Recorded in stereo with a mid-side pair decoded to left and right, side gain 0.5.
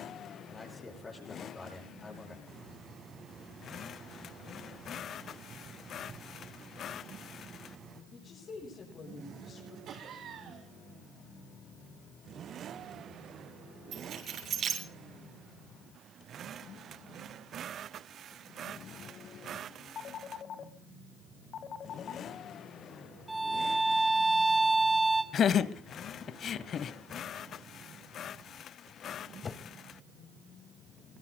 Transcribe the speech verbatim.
and I see a fresh criminal brought in, I will go. Did you see? He said, well, you just...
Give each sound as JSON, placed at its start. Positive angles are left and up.
{"t": 0.5, "sound": "a man speaking", "azimuth_deg": 30, "distance_m": 9.5}
{"t": 2.5, "sound": "a hiss", "azimuth_deg": -45, "distance_m": 5.0}
{"t": 8.1, "sound": "a woman speaking", "azimuth_deg": 45, "distance_m": 9.5}
{"t": 9.9, "sound": "laughter", "azimuth_deg": -60, "distance_m": 2.0}
{"t": 13.9, "sound": "keys jangling", "azimuth_deg": -55, "distance_m": 7.0}
{"t": 19.9, "sound": "a phone ringing", "azimuth_deg": 50, "distance_m": 2.0}
{"t": 23.3, "sound": "a violin", "azimuth_deg": -15, "distance_m": 2.5}
{"t": 25.3, "sound": "laughter", "azimuth_deg": 50, "distance_m": 1.0}
{"t": 29.4, "sound": "a whoosh", "azimuth_deg": 40, "distance_m": 1.3}